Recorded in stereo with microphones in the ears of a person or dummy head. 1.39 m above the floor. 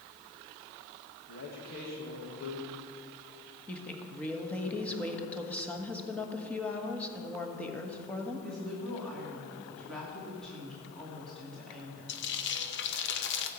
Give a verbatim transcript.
The education will include... You think real ladies wait until the sun has been up a few hours and warmed the earth for them? His liberal Ireland has rapidly changed almost into anger.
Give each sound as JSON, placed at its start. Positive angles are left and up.
{"t": 1.3, "sound": "a man speaking", "side_deg": 55, "distance_m": 2.0}
{"t": 3.7, "sound": "a woman speaking", "side_deg": 10, "distance_m": 1.4}
{"t": 8.4, "sound": "a woman speaking", "side_deg": 0, "distance_m": 2.5}
{"t": 12.1, "sound": "frying", "side_deg": 65, "distance_m": 1.0}